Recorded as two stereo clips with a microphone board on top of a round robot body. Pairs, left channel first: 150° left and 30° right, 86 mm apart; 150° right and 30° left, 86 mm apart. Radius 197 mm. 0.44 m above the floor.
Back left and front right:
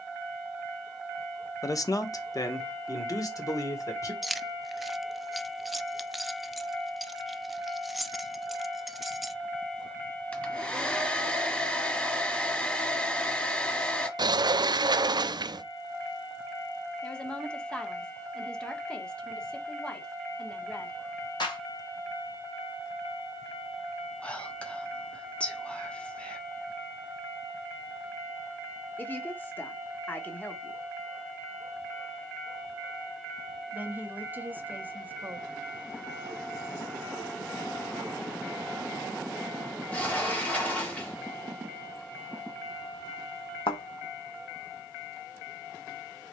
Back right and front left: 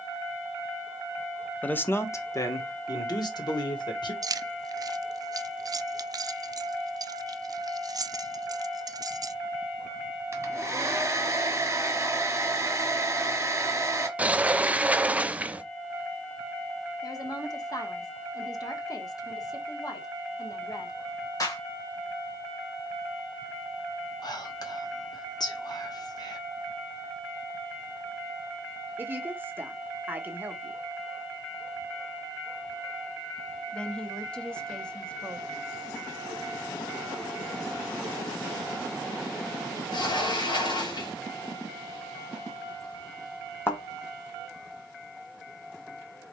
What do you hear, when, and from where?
1.6 s a man speaking: 150° left, 1.1 m; by 4.1 s 165° right, 2.5 m
4.2 s keys jangling: 60° left, 0.5 m
10.3 s a hair dryer: 80° left, 2 m
14.2 s a sliding door: 40° right, 0.5 m
17.0 s a woman speaking: 135° right, 1.6 m
21.4 s a clap: 170° left, 2.5 m
24.2 s whispering: 135° right, 1.4 m
29.0 s a woman speaking: 90° left, 1.1 m
33.7 s a woman speaking: 80° right, 1.0 m
39.9 s a sliding door: 140° right, 2.5 m
43.7 s a thud: 150° left, 1.1 m